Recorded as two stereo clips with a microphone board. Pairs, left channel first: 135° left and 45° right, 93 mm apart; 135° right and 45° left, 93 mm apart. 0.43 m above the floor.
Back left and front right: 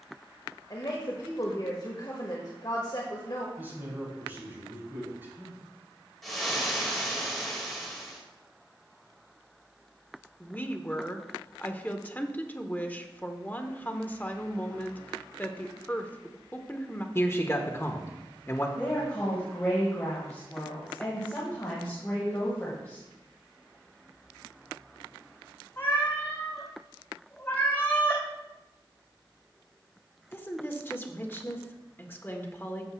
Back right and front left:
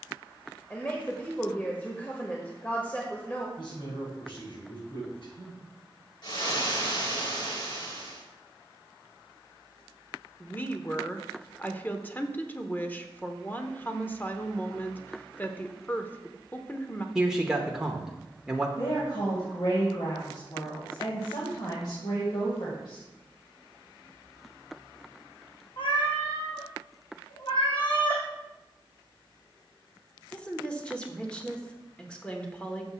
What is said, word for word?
and make the people here through covenant God set with no... It's a matter of procedure with good intent. We were, I feel tempted to wish for one homicidal moment that the earth would open her mouth. Here she got the count. And what? They are called gray ground squirrels, and sometimes gray gophers. Isn't this just richness? Exclaimed Polly.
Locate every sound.
0.7 s a woman speaking: 160° left, 1.3 m
3.6 s a man speaking: 115° right, 5 m
6.2 s frying: 140° right, 2 m
10.4 s a woman speaking: 175° right, 0.8 m
17.1 s a man speaking: 120° left, 0.8 m
18.8 s a woman speaking: 155° right, 2 m
25.8 s a cat meowing: 155° right, 2 m
30.3 s a woman speaking: 165° left, 1.3 m